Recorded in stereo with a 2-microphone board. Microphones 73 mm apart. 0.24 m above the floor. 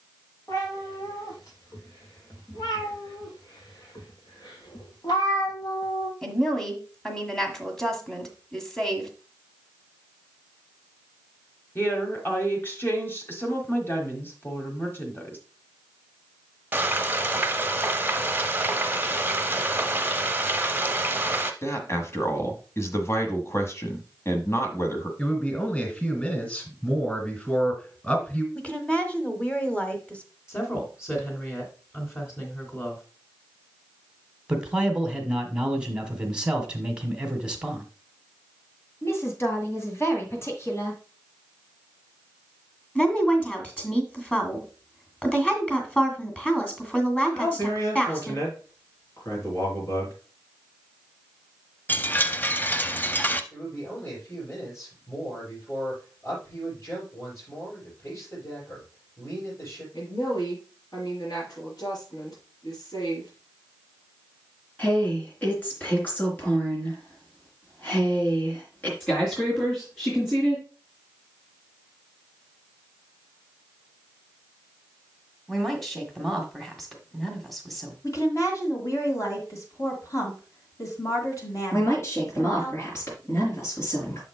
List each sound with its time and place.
0.5 s a cat meowing: 50° left (ahead or behind), 4.5 m; by 6.1 s 85° left, 2.0 m
6.2 s a woman speaking: 10° left (ahead or behind), 1.5 m
11.8 s a woman speaking: 30° left (ahead or behind), 1.4 m
16.7 s frying: 25° right (ahead or behind), 0.7 m
21.6 s a man speaking: 40° left (ahead or behind), 1.3 m
25.2 s a man speaking: 20° left (ahead or behind), 2 m
28.6 s a woman speaking: 15° left (ahead or behind), 1.1 m
30.5 s a woman speaking: 35° left (ahead or behind), 2 m
34.5 s a man speaking: 10° right (ahead or behind), 1.5 m
39.0 s a woman speaking: 35° left (ahead or behind), 2 m
43.0 s a woman speaking: 15° left (ahead or behind), 2 m
47.3 s a man speaking: 50° left (ahead or behind), 3.5 m
51.9 s a chime: 25° left (ahead or behind), 0.5 m
53.5 s a man speaking: 45° left (ahead or behind), 6 m
59.9 s a woman speaking: 65° left (ahead or behind), 5 m
64.8 s a woman speaking: 25° left (ahead or behind), 3 m
69.0 s a man speaking: 25° left (ahead or behind), 3 m
75.5 s a woman speaking: 5° left (ahead or behind), 1.9 m
78.0 s a woman speaking: 45° left (ahead or behind), 2 m
81.7 s a woman speaking: 40° left (ahead or behind), 4 m